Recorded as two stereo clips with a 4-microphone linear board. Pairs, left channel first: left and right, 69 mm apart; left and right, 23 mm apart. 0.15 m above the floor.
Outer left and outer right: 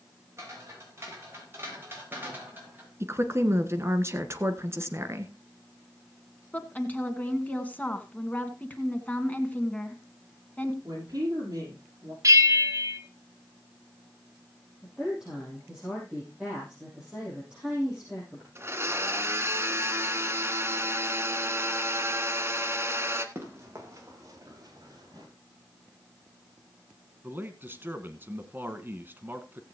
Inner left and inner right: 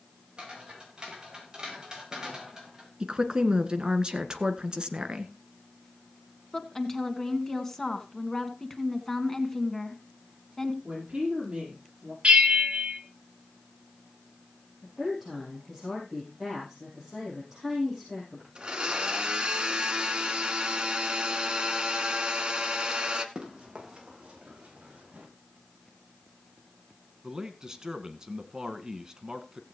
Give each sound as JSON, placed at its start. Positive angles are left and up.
{"t": 0.4, "sound": "footsteps", "side_deg": -40, "distance_m": 7.5}
{"t": 3.0, "sound": "a woman speaking", "side_deg": -35, "distance_m": 1.5}
{"t": 6.5, "sound": "a woman speaking", "side_deg": 20, "distance_m": 1.8}
{"t": 10.8, "sound": "a woman speaking", "side_deg": -50, "distance_m": 5.5}
{"t": 12.2, "sound": "a bell", "side_deg": -50, "distance_m": 2.0}
{"t": 14.8, "sound": "a woman speaking", "side_deg": -10, "distance_m": 6.5}
{"t": 18.6, "sound": "a blender", "side_deg": -35, "distance_m": 1.5}
{"t": 23.4, "sound": "running footsteps", "side_deg": -30, "distance_m": 4.5}
{"t": 27.2, "sound": "a man speaking", "side_deg": -30, "distance_m": 1.4}